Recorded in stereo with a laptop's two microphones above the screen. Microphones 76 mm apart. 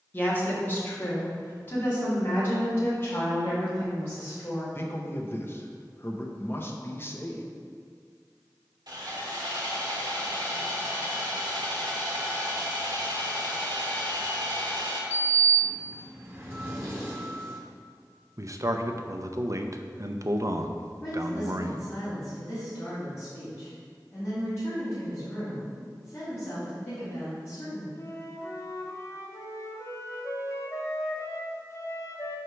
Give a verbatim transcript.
Yes, it was true. To this imaginative child, everything was a story. Think only of this: Herbert must be saved. We started a little late and pulled on Prince down the listened in moraine. silence to this startling speech, and then returning to his room, set himself to think about certain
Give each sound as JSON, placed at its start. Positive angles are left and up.
{"t": 0.1, "sound": "a woman speaking", "side_deg": 25, "distance_m": 1.0}
{"t": 4.8, "sound": "a man speaking", "side_deg": 30, "distance_m": 0.7}
{"t": 8.9, "sound": "sawing", "side_deg": -75, "distance_m": 1.6}
{"t": 15.1, "sound": "a sliding door", "side_deg": -30, "distance_m": 1.7}
{"t": 18.4, "sound": "a man speaking", "side_deg": -45, "distance_m": 0.6}
{"t": 21.0, "sound": "a woman speaking", "side_deg": 40, "distance_m": 2.5}
{"t": 27.9, "sound": "a flute", "side_deg": 45, "distance_m": 1.0}